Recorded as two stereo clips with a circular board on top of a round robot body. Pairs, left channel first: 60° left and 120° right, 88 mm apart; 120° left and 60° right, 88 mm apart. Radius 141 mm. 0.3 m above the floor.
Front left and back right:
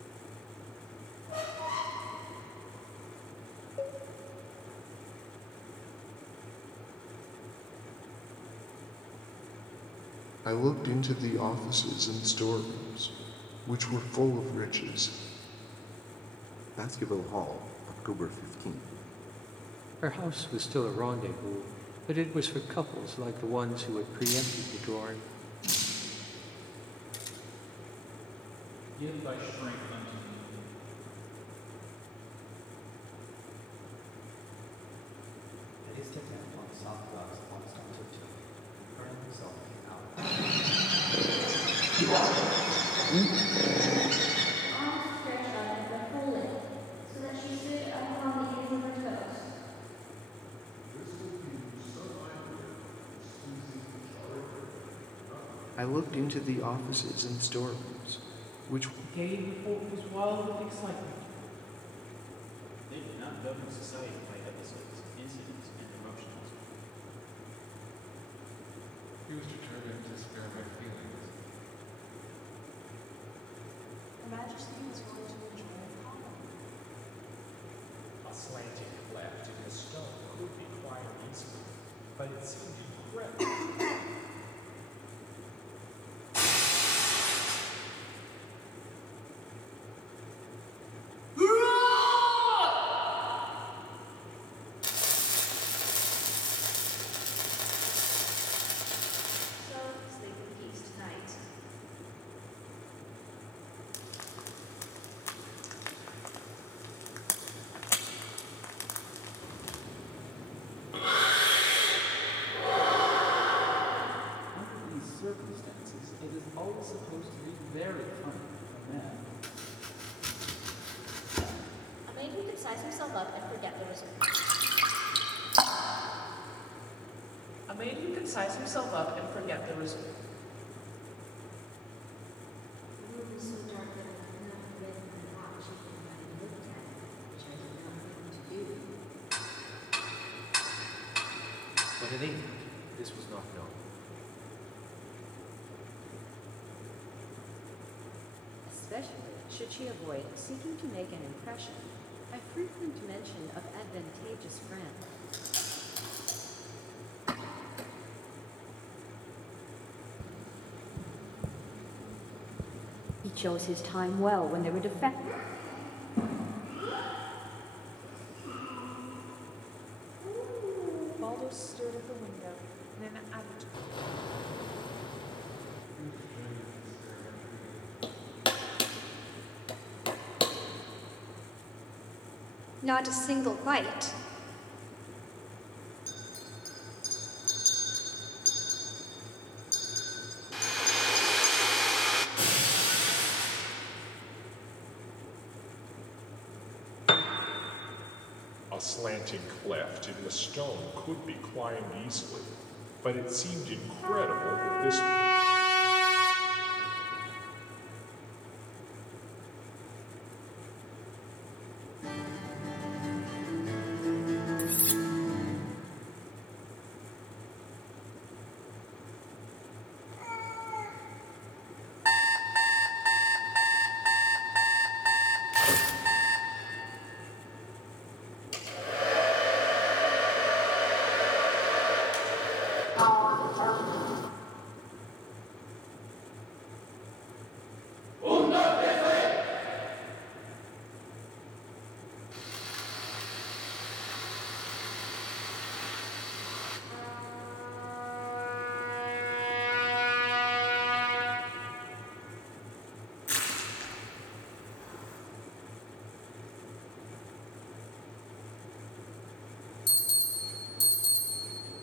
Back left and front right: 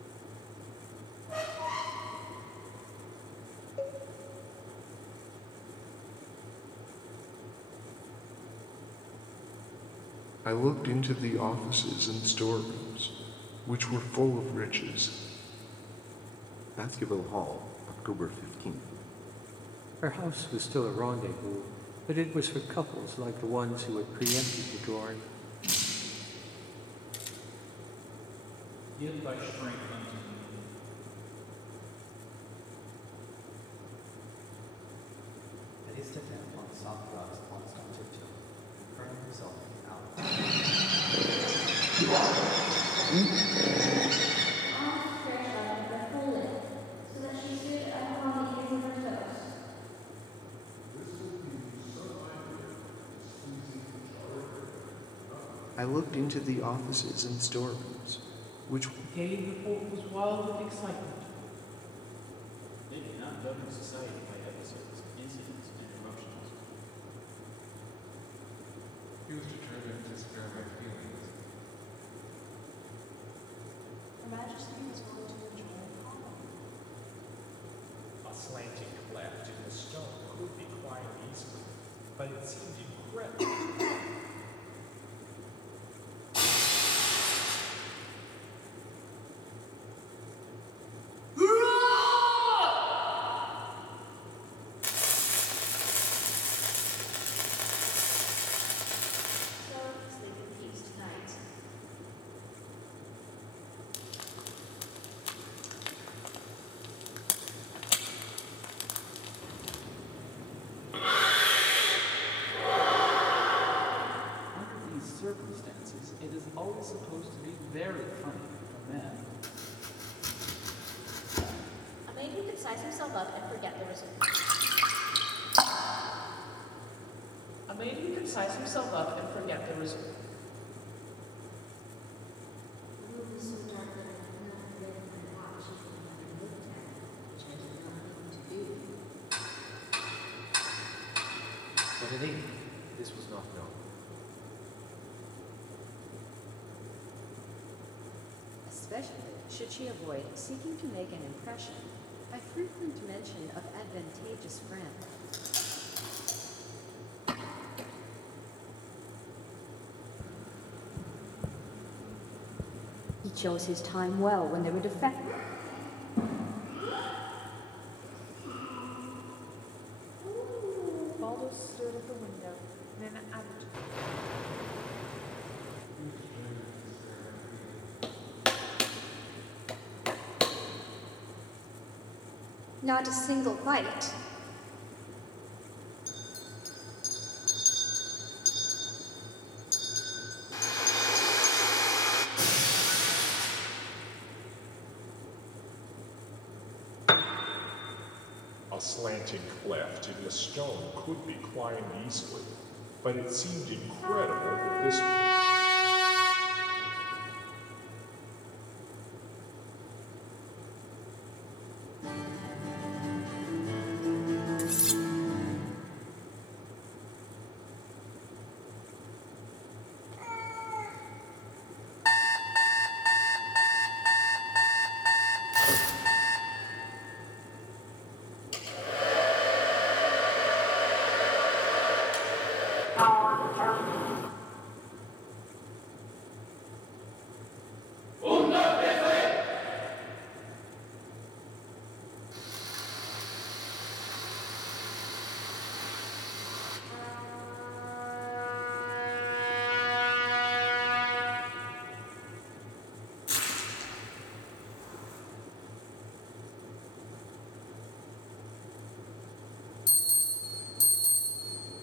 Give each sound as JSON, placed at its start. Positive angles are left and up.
{"t": 1.3, "sound": "a squeak", "azimuth_deg": 40, "distance_m": 3.0}
{"t": 3.8, "sound": "a cowbell", "azimuth_deg": 100, "distance_m": 1.5}
{"t": 10.4, "sound": "a man speaking", "azimuth_deg": 60, "distance_m": 1.1}
{"t": 16.8, "sound": "a man speaking", "azimuth_deg": 75, "distance_m": 0.9}
{"t": 20.0, "sound": "a man speaking", "azimuth_deg": -50, "distance_m": 1.0}
{"t": 24.2, "sound": "dripping", "azimuth_deg": 10, "distance_m": 4.0}
{"t": 27.1, "sound": "a camera shutter", "azimuth_deg": 100, "distance_m": 1.0}
{"t": 29.0, "sound": "a man speaking", "azimuth_deg": 55, "distance_m": 3.5}
{"t": 35.8, "sound": "a man speaking", "azimuth_deg": 65, "distance_m": 4.0}
{"t": 40.2, "sound": "a bird", "azimuth_deg": -15, "distance_m": 2.5}
{"t": 44.6, "sound": "a woman speaking", "azimuth_deg": 105, "distance_m": 5.5}
{"t": 50.9, "sound": "a man speaking", "azimuth_deg": 105, "distance_m": 4.5}
{"t": 55.8, "sound": "a man speaking", "azimuth_deg": 110, "distance_m": 1.0}
{"t": 59.0, "sound": "a woman speaking", "azimuth_deg": 30, "distance_m": 6.5}
{"t": 62.9, "sound": "a man speaking", "azimuth_deg": 95, "distance_m": 6.0}
{"t": 69.3, "sound": "a man speaking", "azimuth_deg": 70, "distance_m": 4.5}
{"t": 74.2, "sound": "a woman speaking", "azimuth_deg": 110, "distance_m": 3.5}
{"t": 78.2, "sound": "a man speaking", "azimuth_deg": 5, "distance_m": 2.5}
{"t": 83.4, "sound": "a cough", "azimuth_deg": 130, "distance_m": 3.0}
{"t": 86.3, "sound": "breaking glass", "azimuth_deg": 125, "distance_m": 2.0}
{"t": 91.4, "sound": "a shout", "azimuth_deg": -10, "distance_m": 4.5}
{"t": 94.8, "sound": "frying", "azimuth_deg": 60, "distance_m": 1.9}
{"t": 99.6, "sound": "a woman speaking", "azimuth_deg": 100, "distance_m": 7.0}
{"t": 103.9, "sound": "frying", "azimuth_deg": 125, "distance_m": 0.7}
{"t": 109.4, "sound": "breathing", "azimuth_deg": 50, "distance_m": 2.5}
{"t": 114.5, "sound": "a man speaking", "azimuth_deg": 30, "distance_m": 3.0}
{"t": 119.4, "sound": "chopping", "azimuth_deg": 140, "distance_m": 1.6}
{"t": 122.1, "sound": "a woman speaking", "azimuth_deg": -90, "distance_m": 2.0}
{"t": 124.2, "sound": "dripping", "azimuth_deg": -90, "distance_m": 1.5}
{"t": 127.7, "sound": "a woman speaking", "azimuth_deg": 120, "distance_m": 3.0}
{"t": 133.0, "sound": "a woman speaking", "azimuth_deg": 95, "distance_m": 7.5}
{"t": 139.3, "sound": "ticking", "azimuth_deg": -30, "distance_m": 3.0}
{"t": 142.0, "sound": "a man speaking", "azimuth_deg": -40, "distance_m": 2.5}
{"t": 148.7, "sound": "a woman speaking", "azimuth_deg": -60, "distance_m": 1.1}
{"t": 155.0, "sound": "chewing", "azimuth_deg": 75, "distance_m": 3.0}
{"t": 157.3, "sound": "a pop", "azimuth_deg": -60, "distance_m": 1.1}
{"t": 160.2, "sound": "tapping", "azimuth_deg": -130, "distance_m": 0.6}
{"t": 163.2, "sound": "a woman speaking", "azimuth_deg": 120, "distance_m": 1.2}
{"t": 165.2, "sound": "a child speaking", "azimuth_deg": 95, "distance_m": 4.0}
{"t": 171.2, "sound": "a woman speaking", "azimuth_deg": 160, "distance_m": 1.3}
{"t": 173.7, "sound": "an explosion", "azimuth_deg": 45, "distance_m": 0.7}
{"t": 176.0, "sound": "a man speaking", "azimuth_deg": 105, "distance_m": 6.0}
{"t": 178.0, "sound": "hammering", "azimuth_deg": 40, "distance_m": 1.0}
{"t": 182.8, "sound": "a woman speaking", "azimuth_deg": -35, "distance_m": 1.4}
{"t": 186.1, "sound": "a clink", "azimuth_deg": 125, "distance_m": 5.0}
{"t": 190.5, "sound": "a hair dryer", "azimuth_deg": 145, "distance_m": 0.9}
{"t": 192.4, "sound": "breaking glass", "azimuth_deg": 80, "distance_m": 2.5}
{"t": 197.1, "sound": "a piano", "azimuth_deg": 75, "distance_m": 1.0}
{"t": 198.7, "sound": "a man speaking", "azimuth_deg": -40, "distance_m": 2.0}
{"t": 204.0, "sound": "a trumpet", "azimuth_deg": 85, "distance_m": 3.0}
{"t": 212.0, "sound": "a guitar", "azimuth_deg": -20, "distance_m": 3.0}
{"t": 214.6, "sound": "cutlery clinking", "azimuth_deg": 15, "distance_m": 0.6}
{"t": 220.1, "sound": "a cat meowing", "azimuth_deg": 0, "distance_m": 1.1}
{"t": 222.1, "sound": "an alarm clock", "azimuth_deg": 180, "distance_m": 0.6}
{"t": 225.5, "sound": "tearing paper", "azimuth_deg": -20, "distance_m": 1.2}
{"t": 228.5, "sound": "a hair dryer", "azimuth_deg": 100, "distance_m": 2.5}
{"t": 233.0, "sound": "a sliding door", "azimuth_deg": 55, "distance_m": 0.7}
{"t": 238.2, "sound": "a shout", "azimuth_deg": -105, "distance_m": 1.0}
{"t": 242.3, "sound": "sawing", "azimuth_deg": -20, "distance_m": 1.1}
{"t": 246.9, "sound": "a trumpet", "azimuth_deg": 75, "distance_m": 4.5}
{"t": 253.3, "sound": "crushing", "azimuth_deg": 125, "distance_m": 5.0}
{"t": 259.9, "sound": "an alarm", "azimuth_deg": 85, "distance_m": 7.5}